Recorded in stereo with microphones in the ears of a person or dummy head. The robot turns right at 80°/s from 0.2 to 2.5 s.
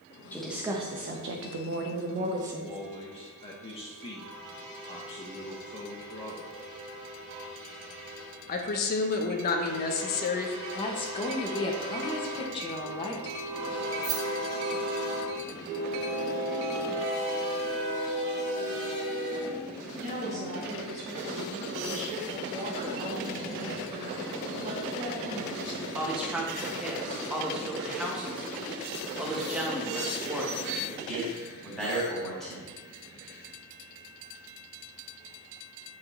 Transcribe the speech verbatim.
to discuss the subject of the warning with Morgeson. Always at his feet, absolute code brother. I presume it would not be necessary. That's going to be a prize picture, all right. All these traveling kids, all those village houses, all those gentlemen were sport. Either we're better or we're timid.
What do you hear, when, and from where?
0.3 s a woman speaking: 170° left, 0.8 m; by 2.8 s 15° right, 0.8 m
2.6 s a man speaking: 30° left (ahead or behind), 0.8 m
8.5 s a woman speaking: 45° left (ahead or behind), 0.9 m
10.8 s a woman speaking: 25° left (ahead or behind), 1.2 m
14.0 s keys jangling: 50° right (ahead or behind), 1.5 m
20.0 s a woman speaking: 25° right (ahead or behind), 2 m
25.9 s a woman speaking: 5° right (ahead or behind), 1.3 m
31.0 s a man speaking: centre (ahead or behind), 3 m